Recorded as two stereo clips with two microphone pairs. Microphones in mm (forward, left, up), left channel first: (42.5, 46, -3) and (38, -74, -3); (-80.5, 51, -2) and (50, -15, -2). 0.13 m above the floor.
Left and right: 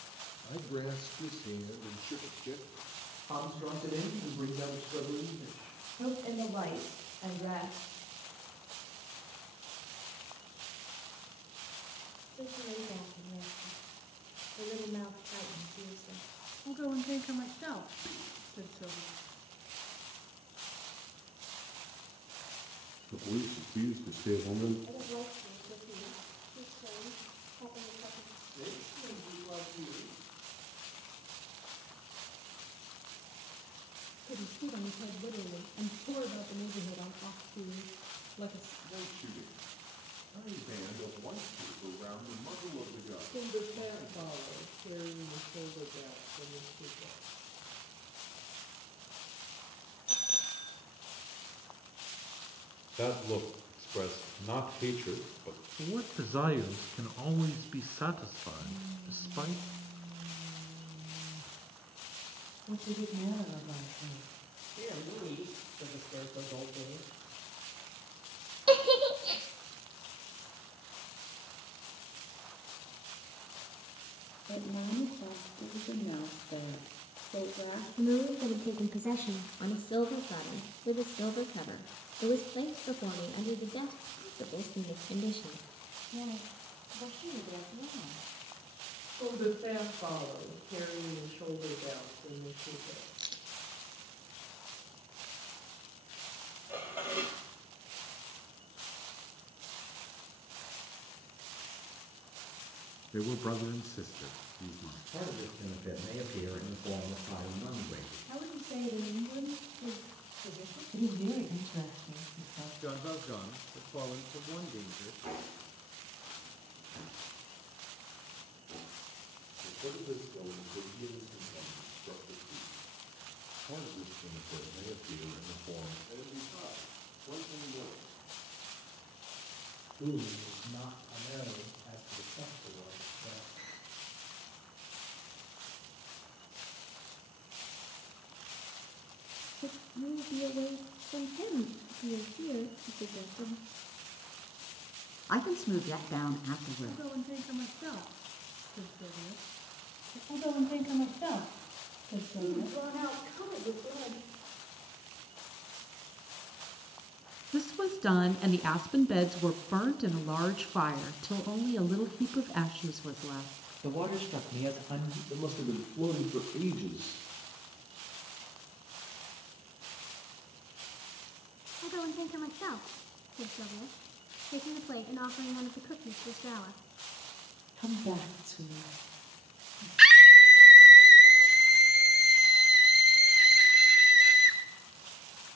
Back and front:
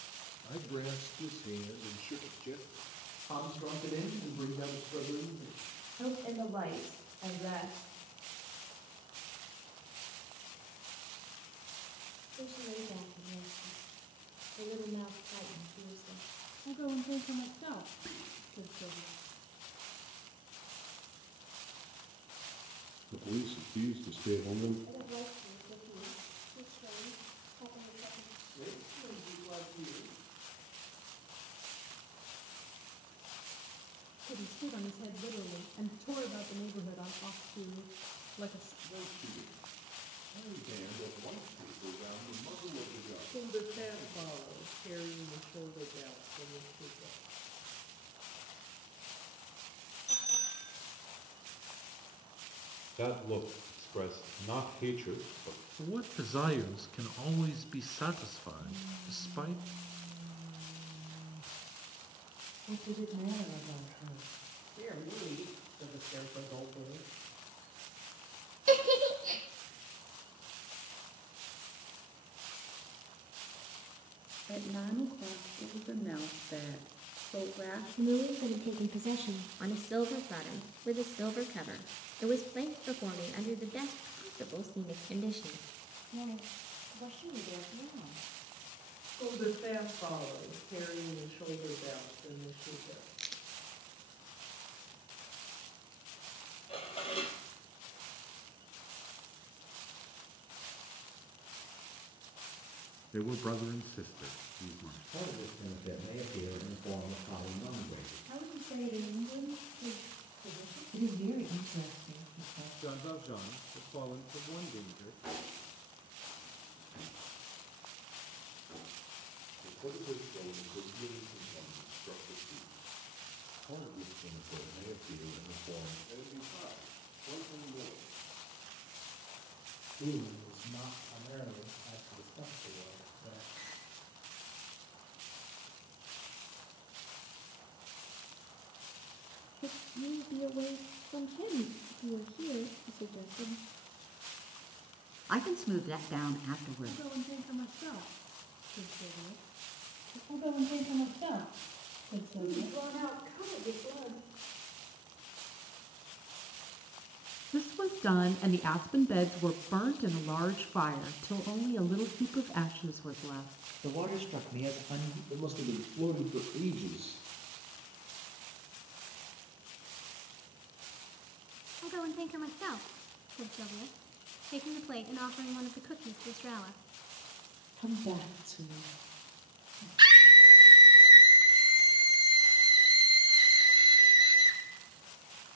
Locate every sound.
0.4 s a man speaking: 110° left, 1.9 m; by 2.8 s 155° left, 2.5 m
3.3 s a man speaking: 145° right, 7.5 m
6.0 s a woman speaking: 110° right, 7 m
12.3 s a woman speaking: 10° left, 2.5 m
16.6 s a woman speaking: 175° left, 1.9 m
18.1 s whispering: 95° left, 1.2 m
23.1 s a man speaking: 45° right, 2 m
24.9 s a woman speaking: 75° right, 6 m
28.4 s a man speaking: 150° right, 8 m
34.3 s a woman speaking: 100° left, 1.9 m
38.8 s a man speaking: 70° right, 5 m
43.3 s a woman speaking: 110° right, 2 m
50.1 s a bicycle bell: 120° left, 2.5 m
53.0 s a man speaking: 165° left, 3 m
55.8 s a man speaking: 120° right, 1.1 m
58.6 s a phone buzzing: 55° right, 1.5 m
62.7 s a woman speaking: 90° right, 5 m
64.8 s a man speaking: 105° right, 7.5 m
68.7 s a giggle: 50° right, 1.8 m
74.5 s a woman speaking: 70° left, 2.5 m
78.0 s a woman speaking: 15° right, 2 m
79.6 s a woman speaking: 60° left, 1.9 m
86.1 s a woman speaking: 60° right, 3 m
89.2 s a woman speaking: 135° right, 9.5 m
93.2 s a crack: 120° right, 1.5 m
96.7 s dishes clattering: 160° right, 2 m
103.1 s a man speaking: 95° left, 1.3 m
105.1 s a man speaking: 155° right, 9 m
108.3 s a woman speaking: 80° right, 6 m
110.9 s a woman speaking: 15° right, 3.5 m
112.8 s a man speaking: 170° left, 1.4 m
115.2 s cutlery clinking: 115° right, 7.5 m
119.6 s a man speaking: 125° right, 9 m
123.7 s a man speaking: 60° right, 4.5 m
126.1 s a man speaking: 140° right, 9 m
130.0 s a man speaking: 160° right, 8.5 m
133.6 s a clink: 130° right, 9 m
139.6 s a woman speaking: 120° left, 1.6 m
145.3 s a woman speaking: 50° left, 1.2 m
146.8 s a woman speaking: 165° right, 1.6 m
150.3 s a woman speaking: 15° left, 2.5 m
152.4 s a woman speaking: 85° right, 7.5 m
157.5 s a woman speaking: 170° right, 1.0 m
163.8 s a man speaking: 65° right, 3 m
165.3 s a man speaking: 15° right, 2 m
171.8 s a woman speaking: 75° left, 1.2 m
177.8 s a woman speaking: 70° right, 3.5 m
180.0 s a scream: 15° right, 1.6 m